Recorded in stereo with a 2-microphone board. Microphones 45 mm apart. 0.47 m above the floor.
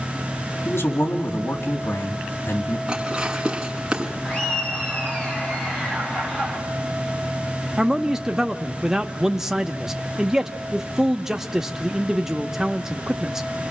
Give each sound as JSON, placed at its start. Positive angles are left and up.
{"t": 0.7, "sound": "a man speaking", "side_deg": 75, "distance_m": 3.0}
{"t": 2.9, "sound": "dishes clattering", "side_deg": -20, "distance_m": 3.0}
{"t": 4.2, "sound": "laughter", "side_deg": 20, "distance_m": 4.0}
{"t": 7.8, "sound": "a man speaking", "side_deg": -10, "distance_m": 0.9}